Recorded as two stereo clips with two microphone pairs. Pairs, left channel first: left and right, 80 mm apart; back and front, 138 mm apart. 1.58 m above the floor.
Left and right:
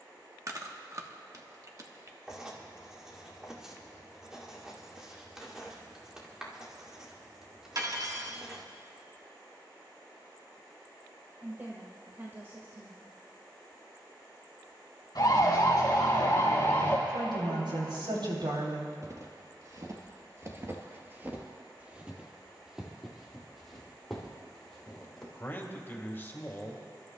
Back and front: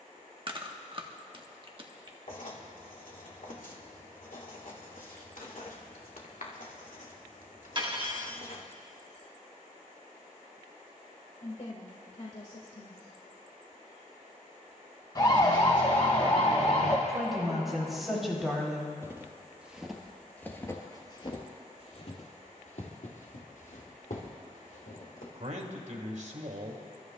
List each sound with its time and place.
0.5 s chewing: 50° right, 1.3 m
2.3 s writing: 175° right, 2.5 m
7.8 s cutlery clinking: 50° right, 1.9 m
11.4 s a woman speaking: 150° right, 1.7 m
15.2 s a siren: 120° left, 5.5 m; by 17.0 s 145° left, 4 m
17.1 s a woman speaking: 90° right, 3.5 m
19.0 s footsteps: 65° right, 2.5 m; by 25.2 s 170° left, 5.5 m
25.4 s a man speaking: 25° left, 1.9 m